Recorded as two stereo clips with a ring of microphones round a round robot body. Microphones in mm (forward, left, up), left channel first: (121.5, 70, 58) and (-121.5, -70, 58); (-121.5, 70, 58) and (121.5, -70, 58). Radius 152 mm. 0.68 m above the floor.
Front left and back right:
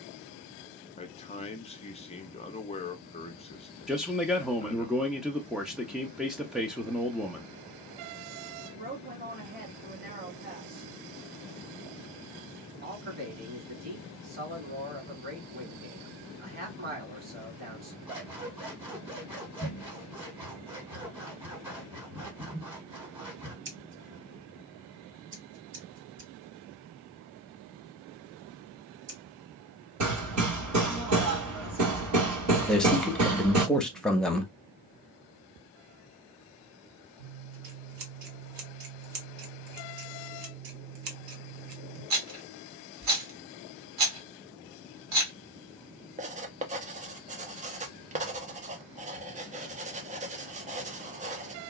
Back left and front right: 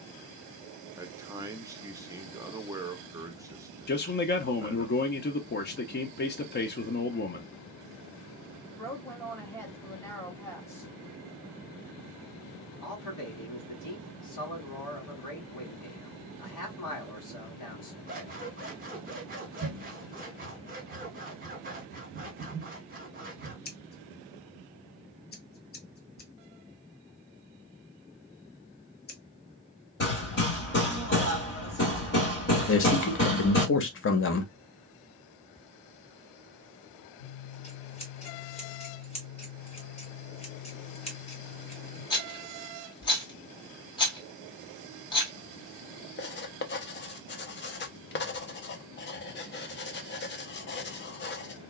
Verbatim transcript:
At times he seemed unaware of her existence. Just when they got home and were going into the porch, they came face to face with an old woman. The road went on ahead through a narrow pass. All-pervading is the deep, sullen roar of a great wind gale, a half mile or so downstream. Their secret had been forced from them.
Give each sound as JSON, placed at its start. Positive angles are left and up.
{"t": 1.0, "sound": "a man speaking", "azimuth_deg": 30, "distance_m": 0.6}
{"t": 3.9, "sound": "a man speaking", "azimuth_deg": 120, "distance_m": 0.5}
{"t": 8.7, "sound": "a woman speaking", "azimuth_deg": -140, "distance_m": 1.2}
{"t": 12.8, "sound": "a man speaking", "azimuth_deg": 155, "distance_m": 1.7}
{"t": 18.1, "sound": "scissors", "azimuth_deg": -80, "distance_m": 1.6}
{"t": 23.6, "sound": "scissors", "azimuth_deg": -170, "distance_m": 0.8}
{"t": 30.0, "sound": "hammering", "azimuth_deg": -160, "distance_m": 2.0}
{"t": 32.7, "sound": "a man speaking", "azimuth_deg": 115, "distance_m": 0.8}
{"t": 37.2, "sound": "scissors", "azimuth_deg": -140, "distance_m": 1.1}
{"t": 42.1, "sound": "a rattle", "azimuth_deg": -135, "distance_m": 1.3}
{"t": 46.2, "sound": "writing", "azimuth_deg": 160, "distance_m": 0.6}